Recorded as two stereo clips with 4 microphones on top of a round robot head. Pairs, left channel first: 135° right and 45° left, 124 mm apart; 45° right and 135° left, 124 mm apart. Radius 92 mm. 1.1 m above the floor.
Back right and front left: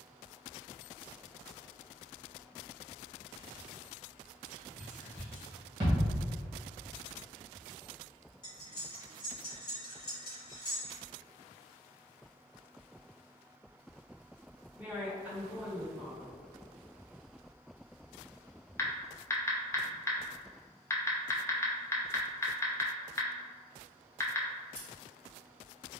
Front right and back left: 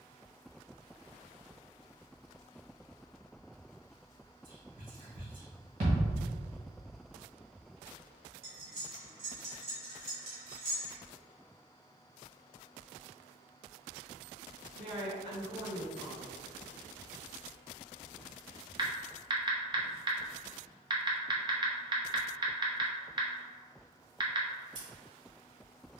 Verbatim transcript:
Mary, I'm going with Mom.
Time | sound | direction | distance
4.4 | whispering | 135° left | 1.9 m
5.8 | a thud | 100° left | 1.3 m
8.4 | cutlery clinking | 165° left | 1.8 m
14.8 | a woman speaking | 125° left | 1.8 m
18.8 | typing on a keyboard | 170° left | 0.9 m
24.8 | scissors | 115° left | 1.8 m